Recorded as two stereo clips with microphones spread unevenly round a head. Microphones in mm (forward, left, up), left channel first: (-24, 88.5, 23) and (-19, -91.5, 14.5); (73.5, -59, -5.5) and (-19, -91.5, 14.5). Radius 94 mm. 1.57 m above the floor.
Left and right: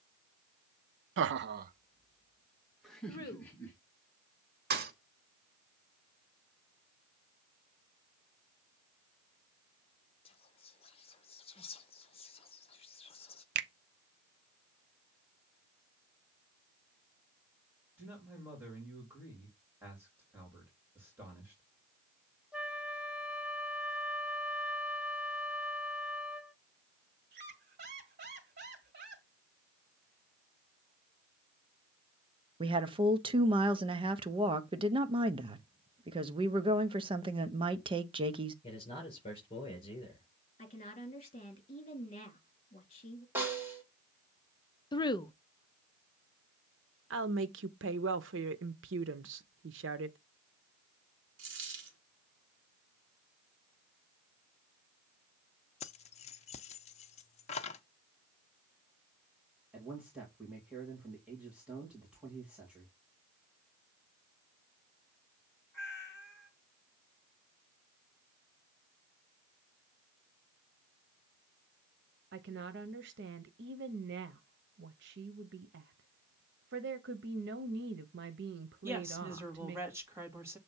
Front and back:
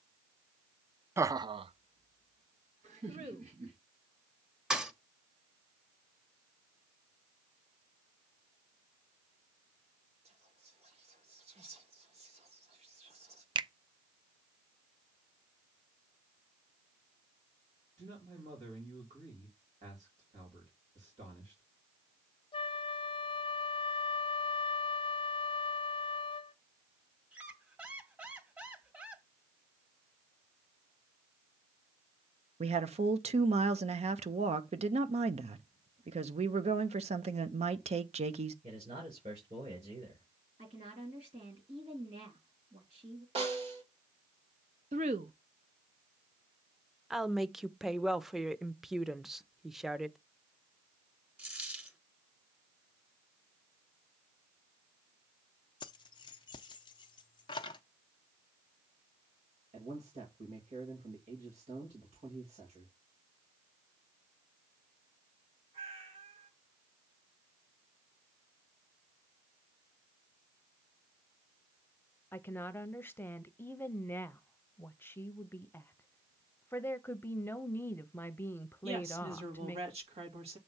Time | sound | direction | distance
1.2 | laughter | 90° right | 0.6 m
3.1 | a woman speaking | 160° left | 2.5 m
4.7 | a thud | 90° right | 1.3 m
10.2 | whispering | 150° left | 1.3 m
13.6 | a finger snap | 120° right | 0.6 m
18.0 | a man speaking | 170° right | 3.5 m
22.5 | a flute | straight ahead | 0.6 m
27.3 | a squeak | 100° right | 2.0 m
32.6 | a woman speaking | 150° right | 1.0 m
38.6 | a man speaking | 150° left | 5 m
40.6 | a woman speaking | 145° left | 3.5 m
43.4 | a snare drum | 170° right | 3 m
44.9 | a woman speaking | 160° left | 0.7 m
47.1 | a woman speaking | 80° right | 0.8 m
51.4 | a dropped coin | 95° right | 2 m
55.8 | keys jangling | 60° left | 0.5 m
59.7 | a man speaking | 170° right | 2.5 m
65.7 | a cat meowing | 165° left | 6.5 m
72.3 | a woman speaking | 50° right | 0.7 m
78.8 | a woman speaking | 165° right | 2.5 m